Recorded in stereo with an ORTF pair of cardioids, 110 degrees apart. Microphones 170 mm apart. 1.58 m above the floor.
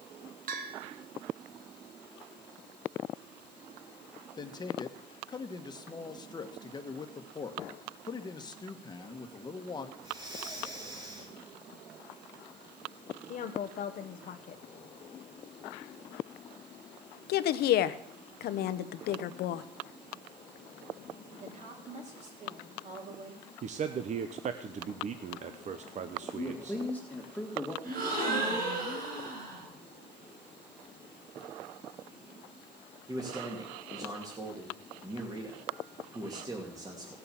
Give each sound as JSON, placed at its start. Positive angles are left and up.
{"t": 0.5, "sound": "a bell", "azimuth_deg": -60, "distance_m": 1.3}
{"t": 4.4, "sound": "a man speaking", "azimuth_deg": 25, "distance_m": 1.5}
{"t": 10.0, "sound": "breathing", "azimuth_deg": -25, "distance_m": 3.5}
{"t": 13.3, "sound": "a woman speaking", "azimuth_deg": 50, "distance_m": 0.9}
{"t": 17.3, "sound": "a woman speaking", "azimuth_deg": 70, "distance_m": 0.9}
{"t": 21.4, "sound": "a woman speaking", "azimuth_deg": -45, "distance_m": 4.0}
{"t": 23.6, "sound": "a man speaking", "azimuth_deg": -45, "distance_m": 0.8}
{"t": 26.3, "sound": "a man speaking", "azimuth_deg": 10, "distance_m": 1.9}
{"t": 27.8, "sound": "a gasp", "azimuth_deg": -60, "distance_m": 5.5}
{"t": 33.1, "sound": "a man speaking", "azimuth_deg": -20, "distance_m": 2.5}